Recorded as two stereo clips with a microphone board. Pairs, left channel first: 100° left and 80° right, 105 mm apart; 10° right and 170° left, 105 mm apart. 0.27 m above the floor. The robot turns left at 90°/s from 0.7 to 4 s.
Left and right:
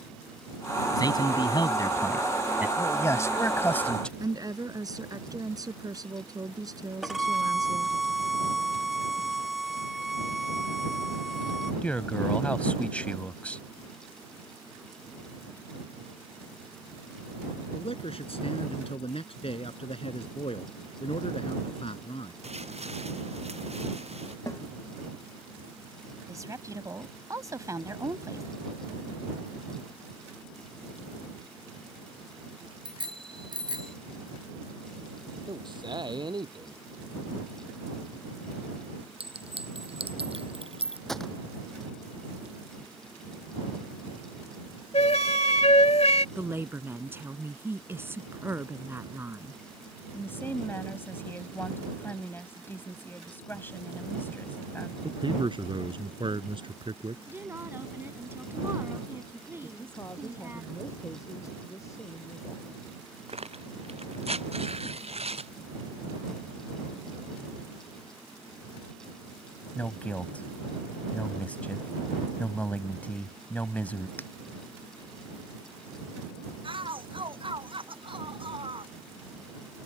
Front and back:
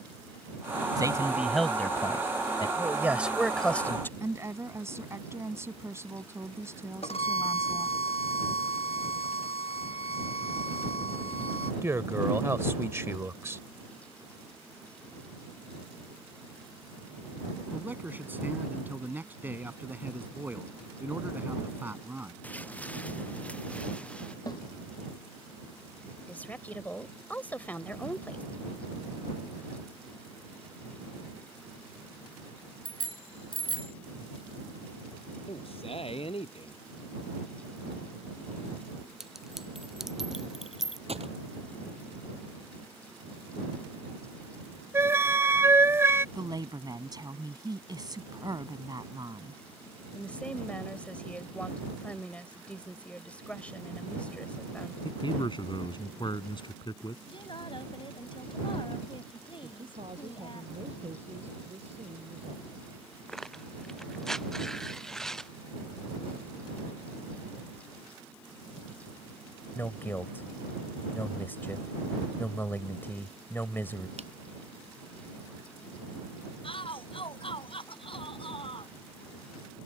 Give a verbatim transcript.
Satan beheld their plight. Oh, yes, we're accustomed to. And ever as Sir Ector and Sir Percival told these tales of Sir Lancelot. Dear girl, how sweet she looks. The liquor should stand until the next day after the head is boiled, in order to have the fat rise. Disreputable also found their own place. Don't say anything. The labor men tell me he is superb in that line. In the same manner says he is wont to cleanliness, decency, or discretion in a mistress of found. What cleavers are those? Inquired Mister Pickwick. Do not open it until tomorrow, if you please. This causes have in no cases this same result. No guilt, no mischief, no malignity, no misery.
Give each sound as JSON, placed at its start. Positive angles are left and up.
{"t": 1.0, "sound": "a man speaking", "azimuth_deg": 135}
{"t": 2.8, "sound": "a man speaking", "azimuth_deg": 145}
{"t": 4.2, "sound": "a woman speaking", "azimuth_deg": -130}
{"t": 7.0, "sound": "a violin", "azimuth_deg": 10}
{"t": 11.8, "sound": "a man speaking", "azimuth_deg": 155}
{"t": 17.7, "sound": "a man speaking", "azimuth_deg": 100}
{"t": 22.4, "sound": "footsteps", "azimuth_deg": -85}
{"t": 24.5, "sound": "a snare drum", "azimuth_deg": 40}
{"t": 26.3, "sound": "a woman speaking", "azimuth_deg": -70}
{"t": 32.9, "sound": "a bicycle bell", "azimuth_deg": -40}
{"t": 35.5, "sound": "a man speaking", "azimuth_deg": -35}
{"t": 39.2, "sound": "a clink", "azimuth_deg": -105}
{"t": 41.1, "sound": "a gunshot", "azimuth_deg": -175}
{"t": 44.9, "sound": "a flute", "azimuth_deg": 105}
{"t": 46.4, "sound": "a woman speaking", "azimuth_deg": -145}
{"t": 50.1, "sound": "a woman speaking", "azimuth_deg": 55}
{"t": 55.0, "sound": "a man speaking", "azimuth_deg": -45}
{"t": 57.3, "sound": "a woman speaking", "azimuth_deg": -15}
{"t": 59.6, "sound": "a man speaking", "azimuth_deg": 160}
{"t": 63.3, "sound": "tearing paper", "azimuth_deg": -95}
{"t": 69.8, "sound": "a man speaking", "azimuth_deg": 40}
{"t": 74.2, "sound": "a finger snap", "azimuth_deg": 175}
{"t": 76.6, "sound": "a shout", "azimuth_deg": -45}